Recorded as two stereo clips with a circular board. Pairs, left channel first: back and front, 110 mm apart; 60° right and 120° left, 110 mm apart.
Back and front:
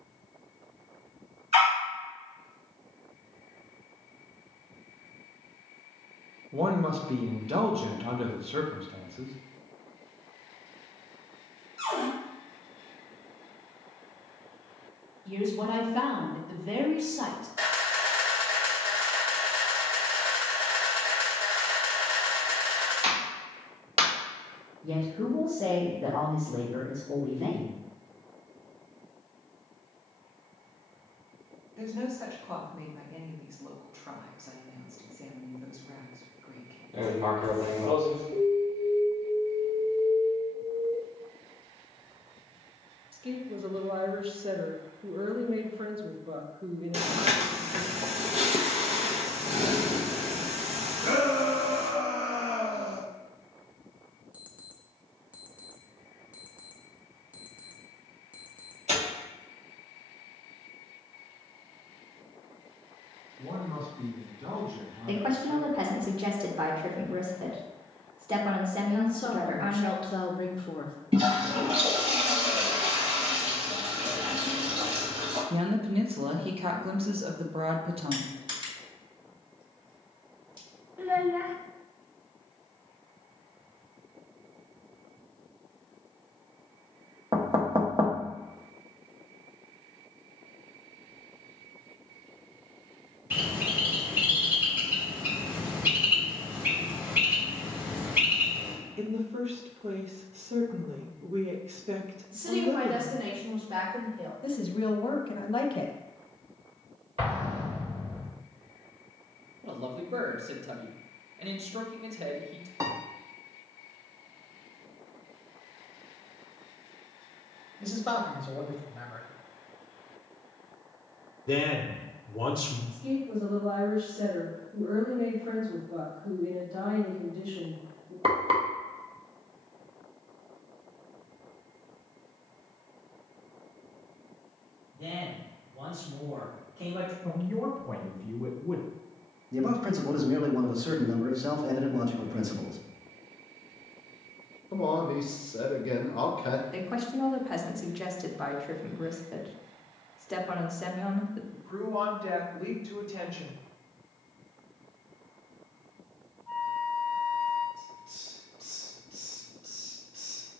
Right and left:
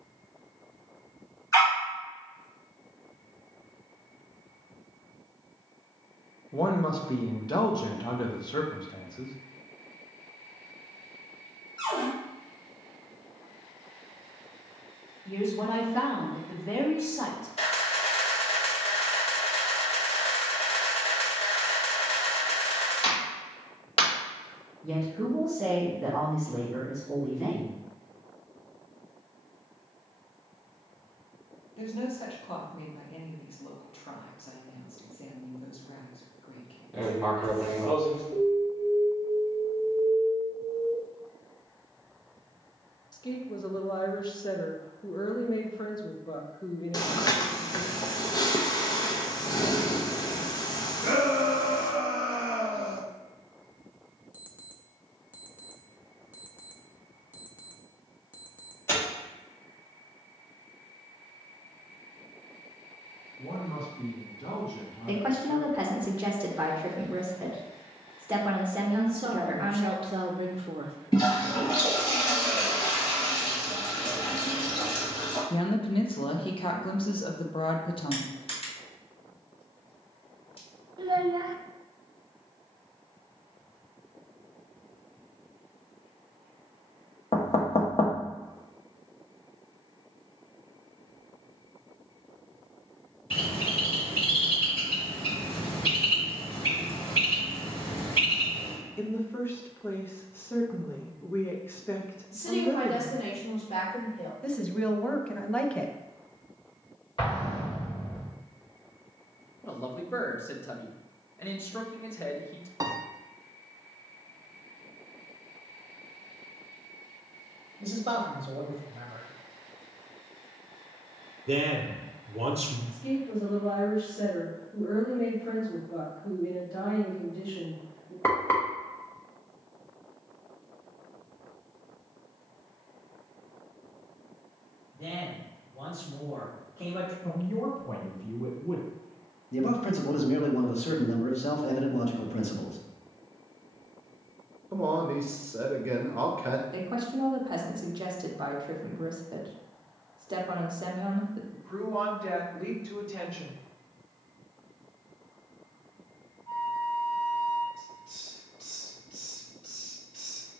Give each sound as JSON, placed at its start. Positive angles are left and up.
{"t": 1.5, "sound": "a dog barking", "azimuth_deg": 0, "distance_m": 2.0}
{"t": 6.5, "sound": "a man speaking", "azimuth_deg": -15, "distance_m": 0.8}
{"t": 11.8, "sound": "a cupboard door", "azimuth_deg": -15, "distance_m": 1.9}
{"t": 15.2, "sound": "a woman speaking", "azimuth_deg": 5, "distance_m": 2.0}
{"t": 17.6, "sound": "a camera shutter", "azimuth_deg": -65, "distance_m": 1.3}
{"t": 23.0, "sound": "a clap", "azimuth_deg": -30, "distance_m": 1.2}
{"t": 24.8, "sound": "a woman speaking", "azimuth_deg": 30, "distance_m": 2.0}
{"t": 31.8, "sound": "a woman speaking", "azimuth_deg": -60, "distance_m": 1.0}
{"t": 36.9, "sound": "writing", "azimuth_deg": 30, "distance_m": 2.0}
{"t": 38.3, "sound": "an alarm", "azimuth_deg": 65, "distance_m": 1.1}
{"t": 43.1, "sound": "a woman speaking", "azimuth_deg": -20, "distance_m": 0.7}
{"t": 46.9, "sound": "breathing", "azimuth_deg": -10, "distance_m": 0.7}
{"t": 51.0, "sound": "a shout", "azimuth_deg": -20, "distance_m": 1.9}
{"t": 54.3, "sound": "an alarm clock", "azimuth_deg": 60, "distance_m": 0.6}
{"t": 58.9, "sound": "tearing paper", "azimuth_deg": 10, "distance_m": 1.6}
{"t": 63.4, "sound": "a man speaking", "azimuth_deg": -30, "distance_m": 2.0}
{"t": 65.1, "sound": "a woman speaking", "azimuth_deg": 45, "distance_m": 0.9}
{"t": 68.9, "sound": "a woman speaking", "azimuth_deg": 145, "distance_m": 0.6}
{"t": 71.1, "sound": "a toilet flushing", "azimuth_deg": -20, "distance_m": 1.7}
{"t": 75.5, "sound": "a woman speaking", "azimuth_deg": -25, "distance_m": 0.6}
{"t": 78.1, "sound": "crushing", "azimuth_deg": -35, "distance_m": 1.8}
{"t": 81.0, "sound": "a child speaking", "azimuth_deg": 70, "distance_m": 0.6}
{"t": 87.3, "sound": "knocking", "azimuth_deg": -40, "distance_m": 0.6}
{"t": 93.3, "sound": "a bird", "azimuth_deg": -70, "distance_m": 1.6}
{"t": 99.0, "sound": "a woman speaking", "azimuth_deg": 10, "distance_m": 0.9}
{"t": 102.3, "sound": "a woman speaking", "azimuth_deg": -45, "distance_m": 1.5}
{"t": 104.4, "sound": "a woman speaking", "azimuth_deg": -140, "distance_m": 0.7}
{"t": 107.2, "sound": "an explosion", "azimuth_deg": -20, "distance_m": 2.0}
{"t": 109.6, "sound": "a man speaking", "azimuth_deg": 10, "distance_m": 0.8}
{"t": 112.8, "sound": "a piano", "azimuth_deg": 60, "distance_m": 0.5}
{"t": 117.8, "sound": "a man speaking", "azimuth_deg": 95, "distance_m": 0.8}
{"t": 121.5, "sound": "a man speaking", "azimuth_deg": 135, "distance_m": 0.7}
{"t": 122.9, "sound": "a woman speaking", "azimuth_deg": -10, "distance_m": 2.0}
{"t": 128.2, "sound": "frying", "azimuth_deg": 5, "distance_m": 1.0}
{"t": 134.9, "sound": "a man speaking", "azimuth_deg": 10, "distance_m": 1.9}
{"t": 137.2, "sound": "a man speaking", "azimuth_deg": -105, "distance_m": 1.5}
{"t": 139.5, "sound": "a man speaking", "azimuth_deg": -60, "distance_m": 0.8}
{"t": 144.7, "sound": "a man speaking", "azimuth_deg": 180, "distance_m": 0.6}
{"t": 146.7, "sound": "a woman speaking", "azimuth_deg": 90, "distance_m": 0.8}
{"t": 151.5, "sound": "a woman speaking", "azimuth_deg": 20, "distance_m": 2.5}
{"t": 156.5, "sound": "a flute", "azimuth_deg": -70, "distance_m": 0.9}
{"t": 157.8, "sound": "a hiss", "azimuth_deg": -25, "distance_m": 2.5}